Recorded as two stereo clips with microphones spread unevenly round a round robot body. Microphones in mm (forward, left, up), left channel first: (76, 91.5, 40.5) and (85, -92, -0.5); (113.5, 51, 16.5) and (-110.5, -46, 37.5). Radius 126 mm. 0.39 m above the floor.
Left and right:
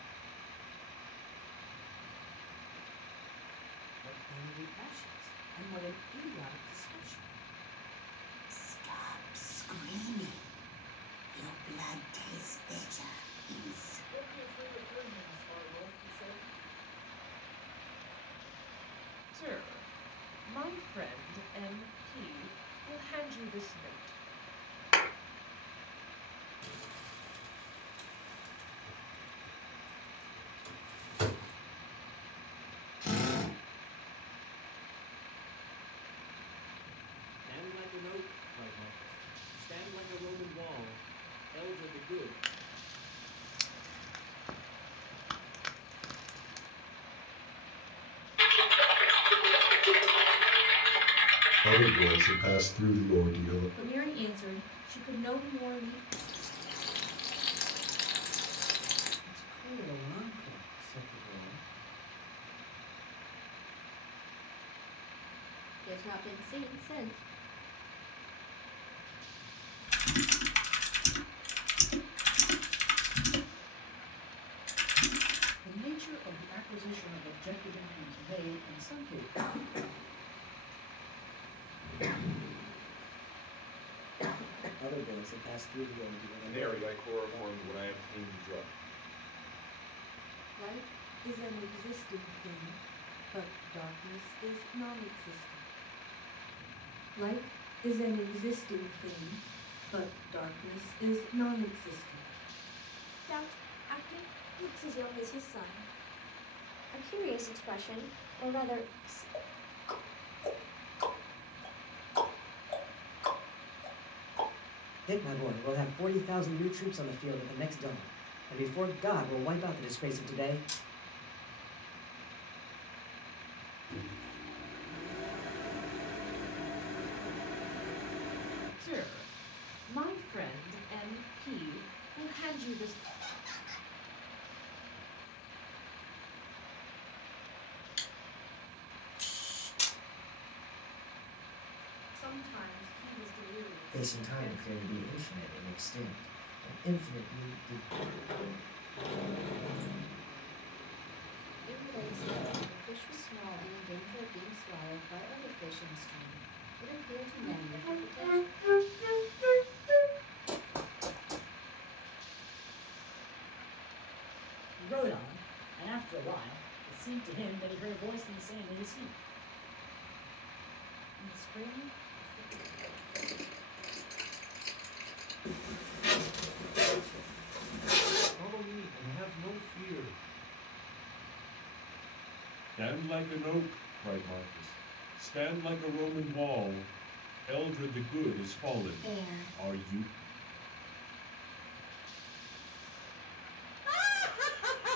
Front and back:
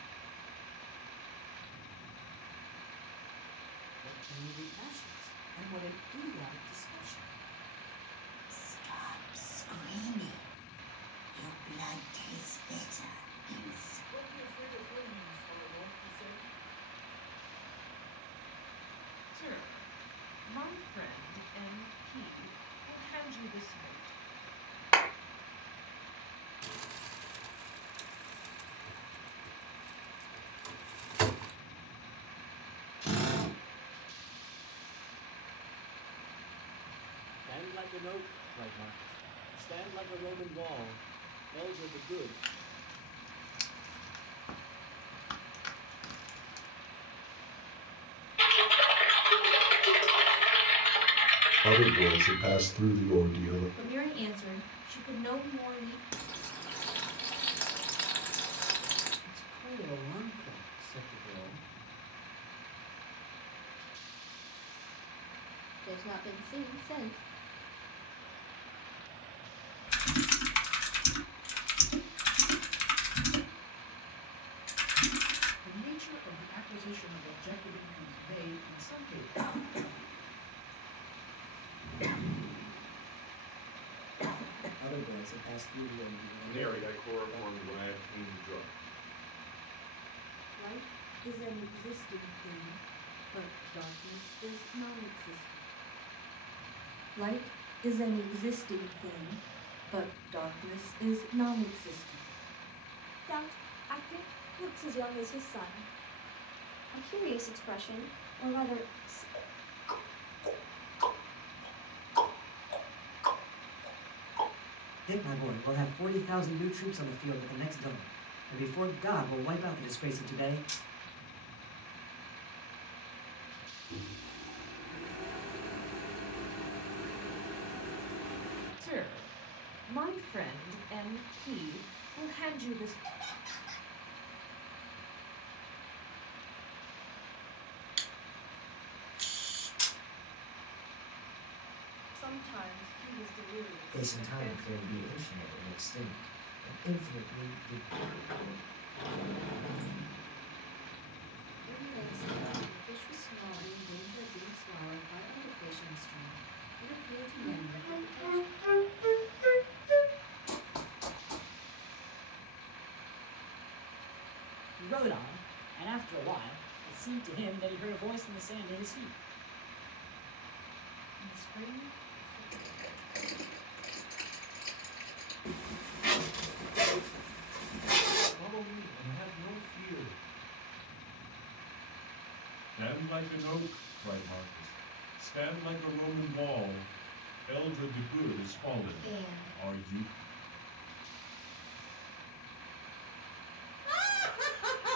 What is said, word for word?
What community passions, and what an idiotic discussion. Stop screaming. Your blood tastes better inside. Don't be afraid of flames, Starlord, he said. Sir, my friend M P will hand you this note. Stand like an oak, cried Marcus. Stand like a Roman wall. Elder the Good. Other girls had passed through the ordeal. But Mary answered she could no more leave. It's quite a alarm clock, said the girl. It has not been seen since. The nature of the acquisition of objective incomes may, in some cases, other boys had passed through the ordeal. Mary, I chloroformed when I obtained the drug. Light is an existing thing, but darkness is non-existent. Light is an existing thing, but darkness is non-existent. Young, active, looks as young as his son. A curious expression, or rather... Dick, my boy, we'll have forty thousand new troops on the field at the next dawn. And before God, we'll wipe out the disgrace of today. Sir, my friend M P will hand you this... Sometimes he was delirious. Basin time appeared to be infinite in extent, and infinitely did... It relates that when the fish was small and in danger of being swallowed by other fish in the stream, it appealed to many for protection. He rode on, and after a while, it seemed to him that he heard a voice in the sand at his feet. In the spring, the thicket Follow me and have no fear. Stand like an oak, cried Marcus. Stand like a Roman wall. Eldred the Good is fallen. Bear. Are you...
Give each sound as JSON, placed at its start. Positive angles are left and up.
{"t": 4.0, "sound": "a man speaking", "azimuth_deg": -130, "distance_m": 1.4}
{"t": 8.5, "sound": "whispering", "azimuth_deg": 10, "distance_m": 1.7}
{"t": 14.1, "sound": "a man speaking", "azimuth_deg": 65, "distance_m": 1.7}
{"t": 19.3, "sound": "a woman speaking", "azimuth_deg": -5, "distance_m": 1.5}
{"t": 24.9, "sound": "a clap", "azimuth_deg": 105, "distance_m": 1.3}
{"t": 26.6, "sound": "crumpling", "azimuth_deg": -145, "distance_m": 0.7}
{"t": 33.0, "sound": "a drill", "azimuth_deg": 60, "distance_m": 1.2}
{"t": 37.5, "sound": "a man speaking", "azimuth_deg": -95, "distance_m": 0.8}
{"t": 42.4, "sound": "tearing paper", "azimuth_deg": 0, "distance_m": 0.6}
{"t": 48.4, "sound": "typing on a keyboard", "azimuth_deg": 80, "distance_m": 1.0}
{"t": 51.6, "sound": "a man speaking", "azimuth_deg": 120, "distance_m": 1.5}
{"t": 53.8, "sound": "a woman speaking", "azimuth_deg": 60, "distance_m": 1.9}
{"t": 56.1, "sound": "frying", "azimuth_deg": 95, "distance_m": 0.6}
{"t": 59.3, "sound": "a man speaking", "azimuth_deg": 145, "distance_m": 1.2}
{"t": 65.9, "sound": "a woman speaking", "azimuth_deg": 50, "distance_m": 0.8}
{"t": 69.9, "sound": "typing on a keyboard", "azimuth_deg": 40, "distance_m": 0.8}
{"t": 75.6, "sound": "a man speaking", "azimuth_deg": 0, "distance_m": 2.0}
{"t": 79.3, "sound": "a cough", "azimuth_deg": 25, "distance_m": 0.8}
{"t": 84.8, "sound": "a man speaking", "azimuth_deg": 55, "distance_m": 1.3}
{"t": 86.4, "sound": "a man speaking", "azimuth_deg": 10, "distance_m": 1.5}
{"t": 90.6, "sound": "a woman speaking", "azimuth_deg": 0, "distance_m": 2.0}
{"t": 97.2, "sound": "a woman speaking", "azimuth_deg": 120, "distance_m": 1.4}
{"t": 103.3, "sound": "a woman speaking", "azimuth_deg": 95, "distance_m": 1.0}
{"t": 106.9, "sound": "a woman speaking", "azimuth_deg": 15, "distance_m": 1.1}
{"t": 109.3, "sound": "ticking", "azimuth_deg": 30, "distance_m": 2.0}
{"t": 115.1, "sound": "a man speaking", "azimuth_deg": 20, "distance_m": 1.4}
{"t": 120.7, "sound": "a camera shutter", "azimuth_deg": 70, "distance_m": 1.6}
{"t": 123.9, "sound": "a microwave", "azimuth_deg": 10, "distance_m": 2.0}
{"t": 128.8, "sound": "a woman speaking", "azimuth_deg": 120, "distance_m": 1.1}
{"t": 133.0, "sound": "laughter", "azimuth_deg": 70, "distance_m": 2.0}
{"t": 138.0, "sound": "a camera shutter", "azimuth_deg": 145, "distance_m": 1.3}
{"t": 139.8, "sound": "a camera shutter", "azimuth_deg": 35, "distance_m": 1.0}
{"t": 142.2, "sound": "a woman speaking", "azimuth_deg": 105, "distance_m": 1.8}
{"t": 143.9, "sound": "a man speaking", "azimuth_deg": 50, "distance_m": 2.0}
{"t": 147.9, "sound": "a sliding door", "azimuth_deg": 30, "distance_m": 0.8}
{"t": 151.7, "sound": "a woman speaking", "azimuth_deg": 25, "distance_m": 1.7}
{"t": 157.4, "sound": "a flute", "azimuth_deg": 15, "distance_m": 2.5}
{"t": 160.5, "sound": "running footsteps", "azimuth_deg": 5, "distance_m": 0.6}
{"t": 164.8, "sound": "a man speaking", "azimuth_deg": 175, "distance_m": 1.0}
{"t": 171.2, "sound": "a woman speaking", "azimuth_deg": 5, "distance_m": 1.9}
{"t": 172.5, "sound": "crushing", "azimuth_deg": 25, "distance_m": 3.0}
{"t": 175.4, "sound": "a zipper", "azimuth_deg": 65, "distance_m": 1.7}
{"t": 178.4, "sound": "a man speaking", "azimuth_deg": 0, "distance_m": 1.6}
{"t": 182.8, "sound": "a man speaking", "azimuth_deg": -5, "distance_m": 1.6}
{"t": 189.0, "sound": "a woman speaking", "azimuth_deg": 5, "distance_m": 3.0}
{"t": 193.8, "sound": "laughter", "azimuth_deg": 60, "distance_m": 0.9}